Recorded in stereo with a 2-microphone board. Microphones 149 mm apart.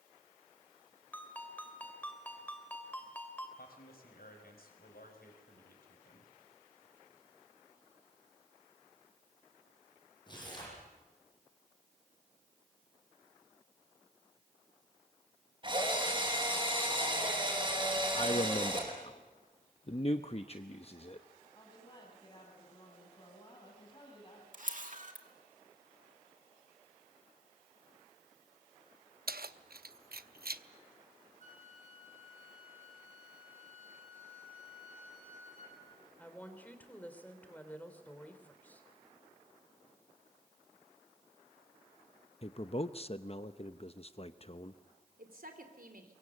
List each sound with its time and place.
1.1 s a ringtone: 10° left (ahead or behind), 2.5 m
3.6 s a man speaking: 85° left, 5 m
10.3 s tearing paper: 30° left (ahead or behind), 9.5 m
15.6 s a drill: 35° right (ahead or behind), 6.5 m
18.1 s a man speaking: 40° left (ahead or behind), 0.7 m
21.6 s a woman speaking: 30° left (ahead or behind), 7 m
24.5 s a camera shutter: 60° right (ahead or behind), 2 m
29.3 s keys jangling: 85° right, 0.7 m
31.4 s a flute: 60° right (ahead or behind), 4.5 m
36.2 s a woman speaking: 10° left (ahead or behind), 3 m
42.4 s a man speaking: 40° left (ahead or behind), 0.7 m
45.2 s a woman speaking: 70° right (ahead or behind), 3.5 m